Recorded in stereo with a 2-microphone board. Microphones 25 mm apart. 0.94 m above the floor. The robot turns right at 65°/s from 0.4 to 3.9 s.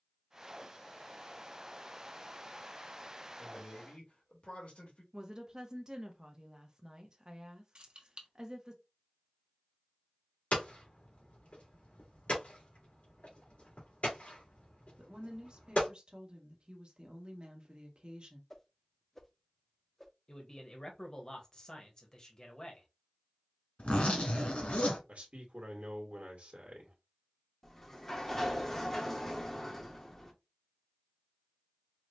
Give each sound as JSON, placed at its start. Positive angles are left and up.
{"t": 3.4, "sound": "a man speaking", "azimuth_deg": 80, "distance_m": 1.5}
{"t": 5.1, "sound": "a woman speaking", "side_deg": -25, "distance_m": 0.7}
{"t": 7.8, "sound": "keys jangling", "side_deg": -40, "distance_m": 0.8}
{"t": 10.5, "sound": "hammering", "side_deg": 70, "distance_m": 2.0}
{"t": 15.0, "sound": "a woman speaking", "side_deg": -40, "distance_m": 1.1}
{"t": 18.5, "sound": "a whoosh", "side_deg": 15, "distance_m": 0.5}
{"t": 20.3, "sound": "a man speaking", "side_deg": 30, "distance_m": 1.0}
{"t": 23.8, "sound": "a zipper", "side_deg": 65, "distance_m": 1.9}
{"t": 25.1, "sound": "a man speaking", "side_deg": -75, "distance_m": 1.1}
{"t": 27.6, "sound": "a sliding door", "side_deg": 15, "distance_m": 0.7}